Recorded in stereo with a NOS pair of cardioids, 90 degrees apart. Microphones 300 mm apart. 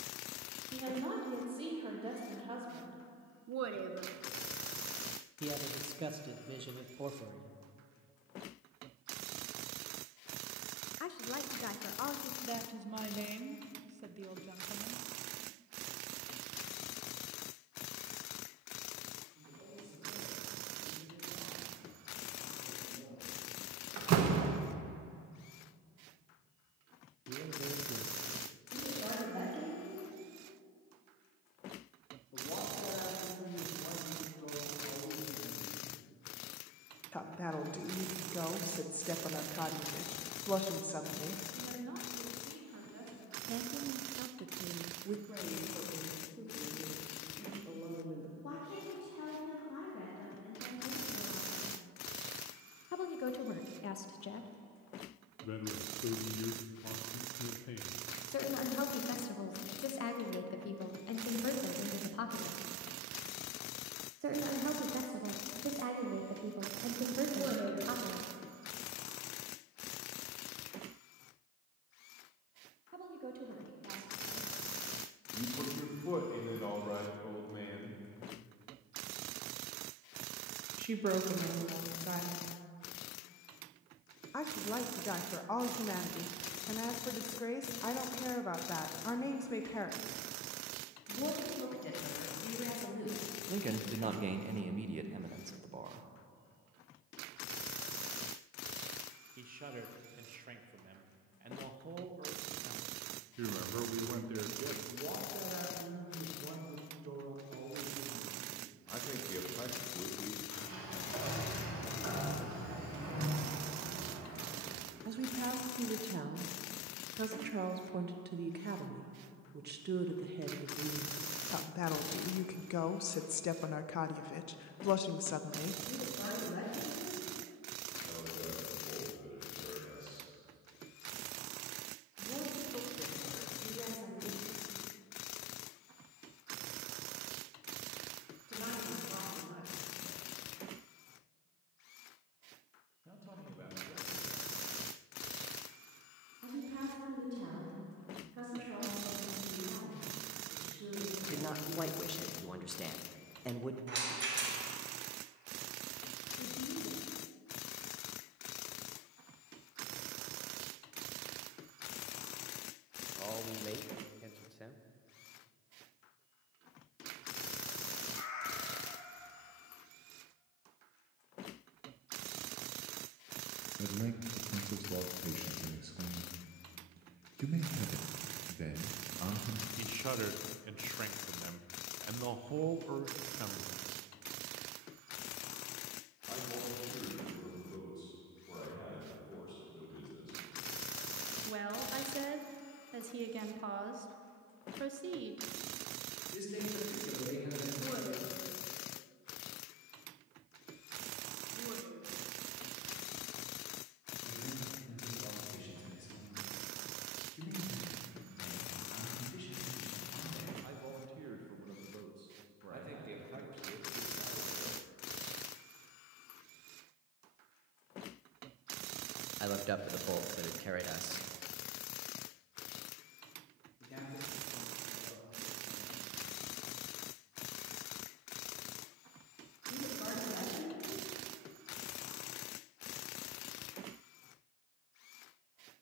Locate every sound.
0.7 s a woman speaking: 20° right, 1.8 m
3.5 s a woman speaking: 65° right, 0.7 m
5.4 s a man speaking: 20° right, 0.5 m
11.0 s a woman speaking: 50° left, 0.5 m
12.4 s a woman speaking: 25° right, 0.5 m
19.4 s a man speaking: 40° right, 3 m
24.0 s a door slam: 60° right, 0.7 m
27.3 s a man speaking: 40° right, 0.5 m
28.7 s a woman speaking: 20° right, 3.5 m
32.3 s a man speaking: 55° left, 2 m
37.1 s a woman speaking: 5° left, 0.9 m
41.5 s a woman speaking: 60° right, 1.6 m
43.5 s a woman speaking: 40° right, 0.5 m
45.3 s a woman speaking: 5° right, 2.0 m
48.4 s a woman speaking: 60° left, 1.8 m
52.9 s a woman speaking: 45° left, 0.8 m
55.4 s a man speaking: 60° left, 0.5 m
58.3 s a woman speaking: 55° left, 0.9 m
64.2 s a woman speaking: 45° right, 0.7 m
67.3 s a woman speaking: 5° right, 1.0 m
72.9 s a woman speaking: 30° right, 1.5 m
75.3 s a man speaking: 10° left, 1.3 m
80.8 s a woman speaking: 30° right, 0.8 m
84.3 s a woman speaking: 10° left, 0.7 m
91.1 s a woman speaking: 40° left, 1.7 m
93.5 s a man speaking: 25° right, 0.7 m
99.4 s a man speaking: 30° right, 0.8 m
103.4 s a man speaking: 60° right, 0.7 m
104.9 s a man speaking: 45° right, 1.1 m
108.9 s a man speaking: 10° left, 1.0 m
110.5 s a sliding door: 65° right, 3 m
115.0 s a woman speaking: 35° right, 0.8 m
121.5 s a woman speaking: 70° left, 0.6 m
125.8 s a woman speaking: 45° left, 2.5 m
128.0 s a man speaking: 25° left, 3.5 m
132.2 s a woman speaking: 5° right, 2.0 m
138.5 s a woman speaking: 25° right, 2.5 m
143.1 s a man speaking: 10° right, 1.9 m
146.4 s a woman speaking: 55° right, 2 m
151.3 s a man speaking: straight ahead, 0.8 m
153.9 s a rattle: 40° right, 1.3 m
156.4 s a woman speaking: 60° left, 0.9 m
163.2 s a man speaking: straight ahead, 0.5 m
168.1 s a cat meowing: 70° left, 1.1 m
173.8 s a man speaking: 30° right, 0.5 m
179.8 s a man speaking: 65° right, 0.5 m
186.3 s a man speaking: 15° left, 3 m
191.4 s a woman speaking: 40° right, 0.6 m
196.3 s a man speaking: 45° left, 2.5 m
197.8 s a woman speaking: 15° left, 1.4 m
201.5 s a woman speaking: 70° right, 1.2 m
204.2 s a man speaking: 35° left, 3 m
210.6 s a man speaking: 60° right, 0.8 m
212.7 s a man speaking: 30° right, 1.3 m
219.4 s a man speaking: 50° right, 0.5 m
223.8 s a man speaking: 40° left, 2 m
229.7 s a woman speaking: 55° left, 2 m